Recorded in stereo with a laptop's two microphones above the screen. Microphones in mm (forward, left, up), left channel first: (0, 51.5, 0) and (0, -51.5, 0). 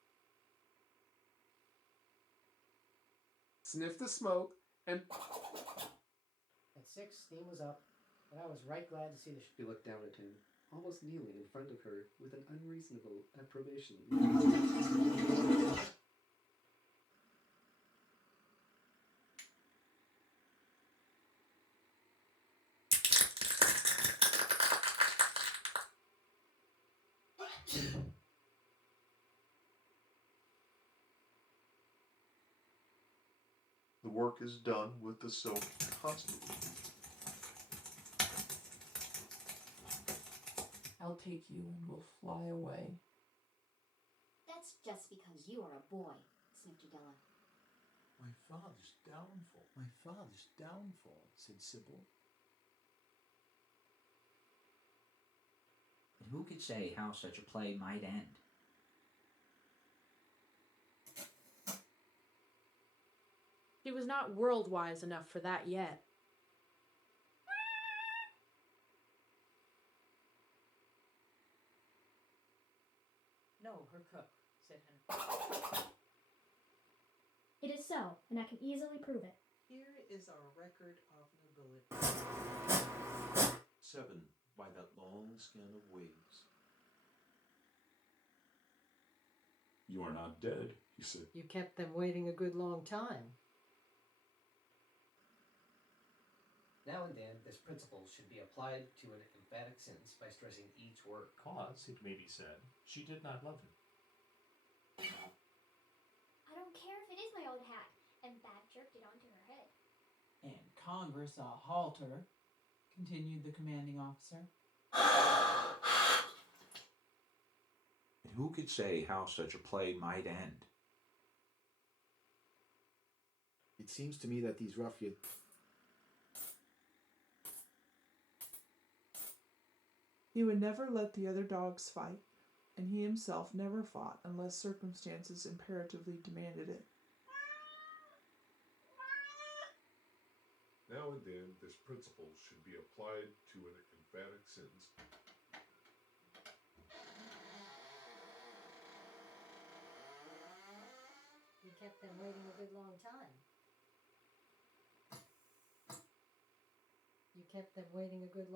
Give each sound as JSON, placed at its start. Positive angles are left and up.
{"t": 3.6, "sound": "a woman speaking", "side_deg": 25, "distance_m": 0.6}
{"t": 5.1, "sound": "a zipper", "side_deg": -65, "distance_m": 0.7}
{"t": 6.8, "sound": "a man speaking", "side_deg": 10, "distance_m": 1.3}
{"t": 9.6, "sound": "a man speaking", "side_deg": 50, "distance_m": 1.1}
{"t": 14.1, "sound": "a splash", "side_deg": 70, "distance_m": 1.7}
{"t": 19.4, "sound": "a finger snap", "side_deg": 5, "distance_m": 1.1}
{"t": 22.9, "sound": "crushing", "side_deg": -70, "distance_m": 0.8}
{"t": 27.4, "sound": "a sneeze", "side_deg": 65, "distance_m": 1.7}
{"t": 34.0, "sound": "a man speaking", "side_deg": 55, "distance_m": 1.0}
{"t": 35.5, "sound": "typing on a keyboard", "side_deg": 5, "distance_m": 0.7}
{"t": 41.0, "sound": "a woman speaking", "side_deg": 55, "distance_m": 1.8}
{"t": 44.5, "sound": "a woman speaking", "side_deg": 50, "distance_m": 1.3}
{"t": 48.2, "sound": "a man speaking", "side_deg": 60, "distance_m": 1.4}
{"t": 49.8, "sound": "a man speaking", "side_deg": 35, "distance_m": 0.6}
{"t": 56.2, "sound": "a man speaking", "side_deg": 25, "distance_m": 0.8}
{"t": 61.1, "sound": "tape being pulled", "side_deg": -30, "distance_m": 1.1}
{"t": 63.9, "sound": "a woman speaking", "side_deg": 0, "distance_m": 0.6}
{"t": 67.5, "sound": "singing", "side_deg": -5, "distance_m": 0.6}
{"t": 73.6, "sound": "a woman speaking", "side_deg": -5, "distance_m": 1.2}
{"t": 75.1, "sound": "a zipper", "side_deg": -15, "distance_m": 0.6}
{"t": 77.6, "sound": "a woman speaking", "side_deg": 50, "distance_m": 0.5}
{"t": 79.7, "sound": "a woman speaking", "side_deg": 65, "distance_m": 1.4}
{"t": 81.9, "sound": "chopping", "side_deg": -25, "distance_m": 0.7}
{"t": 83.8, "sound": "a man speaking", "side_deg": -10, "distance_m": 1.0}
{"t": 89.9, "sound": "a man speaking", "side_deg": 55, "distance_m": 0.9}
{"t": 91.3, "sound": "a woman speaking", "side_deg": 15, "distance_m": 0.7}
{"t": 96.8, "sound": "a man speaking", "side_deg": 60, "distance_m": 1.6}
{"t": 101.4, "sound": "a man speaking", "side_deg": 50, "distance_m": 1.5}
{"t": 105.0, "sound": "a guitar", "side_deg": -55, "distance_m": 0.6}
{"t": 106.5, "sound": "a woman speaking", "side_deg": 50, "distance_m": 1.3}
{"t": 110.4, "sound": "a woman speaking", "side_deg": 60, "distance_m": 1.6}
{"t": 114.9, "sound": "breathing", "side_deg": 45, "distance_m": 1.7}
{"t": 118.2, "sound": "a man speaking", "side_deg": -30, "distance_m": 0.7}
{"t": 123.8, "sound": "a man speaking", "side_deg": 10, "distance_m": 0.5}
{"t": 125.2, "sound": "a dropped coin", "side_deg": 15, "distance_m": 0.8}
{"t": 130.3, "sound": "a woman speaking", "side_deg": -35, "distance_m": 0.5}
{"t": 137.3, "sound": "a cat meowing", "side_deg": 45, "distance_m": 1.6}
{"t": 140.9, "sound": "a man speaking", "side_deg": 30, "distance_m": 1.2}
{"t": 145.0, "sound": "a squeak", "side_deg": -15, "distance_m": 1.5}
{"t": 151.6, "sound": "a woman speaking", "side_deg": -15, "distance_m": 1.4}
{"t": 155.1, "sound": "dripping", "side_deg": 25, "distance_m": 1.0}
{"t": 157.3, "sound": "a woman speaking", "side_deg": -40, "distance_m": 0.9}